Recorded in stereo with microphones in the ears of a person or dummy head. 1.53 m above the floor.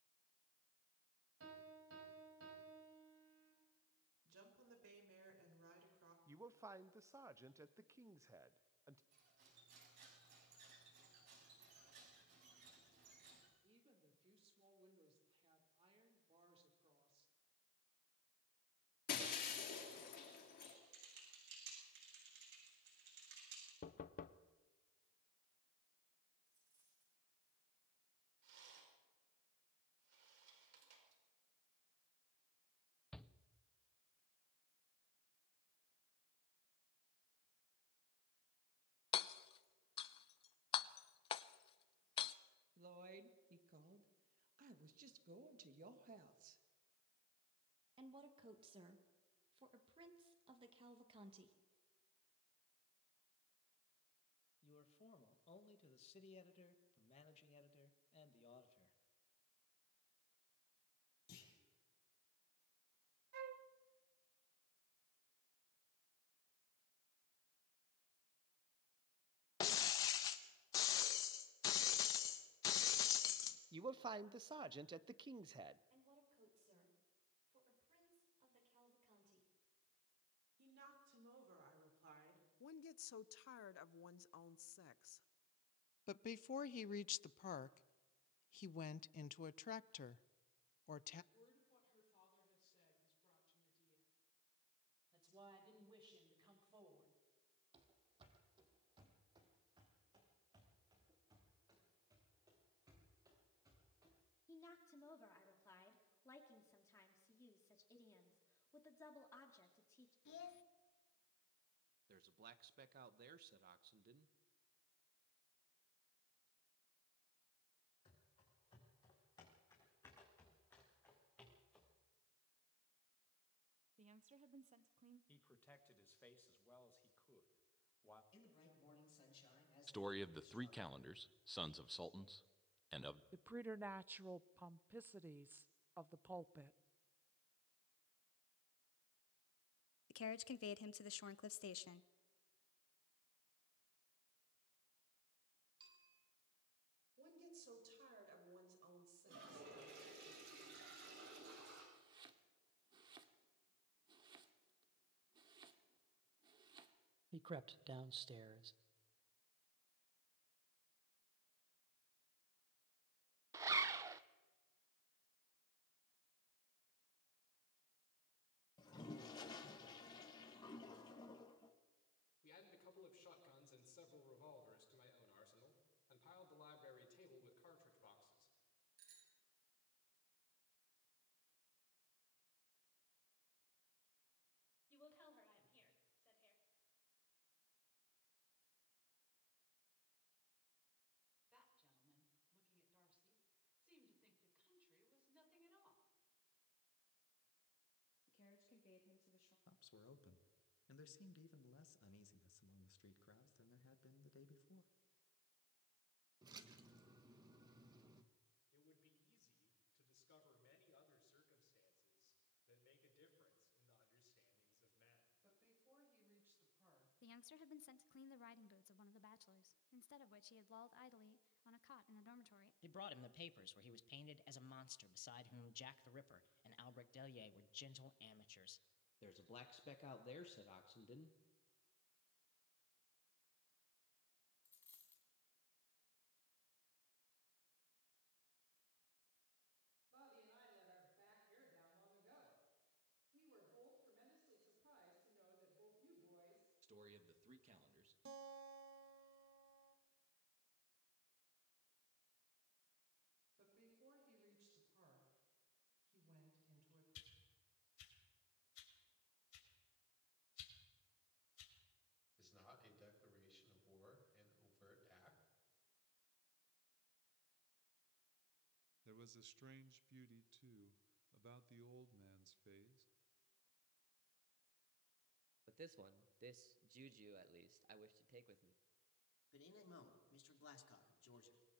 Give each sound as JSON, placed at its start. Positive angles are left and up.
{"t": 1.4, "sound": "a piano", "side_deg": -80, "distance_m": 6.0}
{"t": 4.2, "sound": "a woman speaking", "side_deg": -85, "distance_m": 5.0}
{"t": 6.3, "sound": "a man speaking", "side_deg": -20, "distance_m": 0.9}
{"t": 9.1, "sound": "cutlery clinking", "side_deg": -60, "distance_m": 6.0}
{"t": 13.6, "sound": "a woman speaking", "side_deg": -35, "distance_m": 4.5}
{"t": 19.1, "sound": "breaking glass", "side_deg": 45, "distance_m": 5.0}
{"t": 20.6, "sound": "typing on a keyboard", "side_deg": -75, "distance_m": 8.5}
{"t": 23.8, "sound": "knocking", "side_deg": 50, "distance_m": 0.8}
{"t": 26.5, "sound": "a dropped coin", "side_deg": -25, "distance_m": 8.0}
{"t": 28.4, "sound": "a rattle", "side_deg": -65, "distance_m": 5.5}
{"t": 33.1, "sound": "a shout", "side_deg": 0, "distance_m": 0.8}
{"t": 39.1, "sound": "hammering", "side_deg": 30, "distance_m": 0.8}
{"t": 42.8, "sound": "a woman speaking", "side_deg": -45, "distance_m": 2.0}
{"t": 48.0, "sound": "a woman speaking", "side_deg": -30, "distance_m": 2.5}
{"t": 54.6, "sound": "a man speaking", "side_deg": 35, "distance_m": 1.8}
{"t": 61.3, "sound": "a clunk", "side_deg": 55, "distance_m": 7.5}
{"t": 63.3, "sound": "a flute", "side_deg": -60, "distance_m": 1.0}
{"t": 69.6, "sound": "breaking glass", "side_deg": 20, "distance_m": 0.8}
{"t": 73.7, "sound": "a man speaking", "side_deg": -25, "distance_m": 0.7}
{"t": 75.9, "sound": "a woman speaking", "side_deg": -45, "distance_m": 6.0}
{"t": 80.6, "sound": "a woman speaking", "side_deg": -65, "distance_m": 4.5}
{"t": 82.6, "sound": "a woman speaking", "side_deg": 65, "distance_m": 0.6}
{"t": 86.1, "sound": "a woman speaking", "side_deg": 45, "distance_m": 0.5}
{"t": 91.3, "sound": "a woman speaking", "side_deg": 35, "distance_m": 6.0}
{"t": 95.1, "sound": "a woman speaking", "side_deg": -30, "distance_m": 6.0}
{"t": 97.7, "sound": "running footsteps", "side_deg": -35, "distance_m": 2.5}
{"t": 104.5, "sound": "a woman speaking", "side_deg": 20, "distance_m": 2.5}
{"t": 110.2, "sound": "a child speaking", "side_deg": 65, "distance_m": 1.4}
{"t": 112.1, "sound": "a man speaking", "side_deg": -55, "distance_m": 1.2}
{"t": 118.0, "sound": "running footsteps", "side_deg": 35, "distance_m": 5.0}
{"t": 124.0, "sound": "a woman speaking", "side_deg": -40, "distance_m": 1.0}
{"t": 125.3, "sound": "a man speaking", "side_deg": 5, "distance_m": 1.8}
{"t": 128.3, "sound": "a man speaking", "side_deg": 30, "distance_m": 8.5}
{"t": 129.9, "sound": "a man speaking", "side_deg": 0, "distance_m": 0.6}
{"t": 133.3, "sound": "a woman speaking", "side_deg": -10, "distance_m": 0.5}
{"t": 140.1, "sound": "a woman speaking", "side_deg": 75, "distance_m": 0.6}
{"t": 145.8, "sound": "a bell", "side_deg": -30, "distance_m": 9.5}
{"t": 147.2, "sound": "a woman speaking", "side_deg": -55, "distance_m": 6.0}
{"t": 149.2, "sound": "a toilet flushing", "side_deg": -70, "distance_m": 7.0}
{"t": 151.9, "sound": "chopping", "side_deg": -30, "distance_m": 1.5}
{"t": 157.3, "sound": "a man speaking", "side_deg": -30, "distance_m": 0.8}
{"t": 163.5, "sound": "a zipper", "side_deg": -20, "distance_m": 0.8}
{"t": 168.8, "sound": "a toilet flushing", "side_deg": 25, "distance_m": 1.6}
{"t": 172.4, "sound": "a man speaking", "side_deg": 45, "distance_m": 4.5}
{"t": 179.0, "sound": "a bicycle bell", "side_deg": -65, "distance_m": 8.0}
{"t": 184.9, "sound": "a woman speaking", "side_deg": 15, "distance_m": 7.0}
{"t": 191.5, "sound": "a woman speaking", "side_deg": -5, "distance_m": 7.0}
{"t": 198.3, "sound": "a woman speaking", "side_deg": 40, "distance_m": 3.0}
{"t": 199.7, "sound": "a man speaking", "side_deg": 80, "distance_m": 2.0}
{"t": 206.4, "sound": "a splash", "side_deg": -25, "distance_m": 1.5}
{"t": 208.7, "sound": "a man speaking", "side_deg": 60, "distance_m": 4.5}
{"t": 215.4, "sound": "a woman speaking", "side_deg": -10, "distance_m": 8.0}
{"t": 217.2, "sound": "a woman speaking", "side_deg": 60, "distance_m": 0.9}
{"t": 222.8, "sound": "a man speaking", "side_deg": 55, "distance_m": 1.0}
{"t": 229.2, "sound": "a man speaking", "side_deg": 40, "distance_m": 1.1}
{"t": 234.7, "sound": "a dropped coin", "side_deg": 15, "distance_m": 3.0}
{"t": 240.1, "sound": "a woman speaking", "side_deg": -70, "distance_m": 6.0}
{"t": 246.8, "sound": "a man speaking", "side_deg": -40, "distance_m": 2.0}
{"t": 248.2, "sound": "a guitar", "side_deg": -70, "distance_m": 1.6}
{"t": 253.6, "sound": "a woman speaking", "side_deg": -55, "distance_m": 6.0}
{"t": 257.1, "sound": "a whoosh", "side_deg": 80, "distance_m": 4.5}
{"t": 262.4, "sound": "a man speaking", "side_deg": 0, "distance_m": 8.0}
{"t": 269.1, "sound": "a man speaking", "side_deg": -60, "distance_m": 1.0}
{"t": 275.7, "sound": "a man speaking", "side_deg": -45, "distance_m": 1.1}
{"t": 279.5, "sound": "a man speaking", "side_deg": 85, "distance_m": 3.5}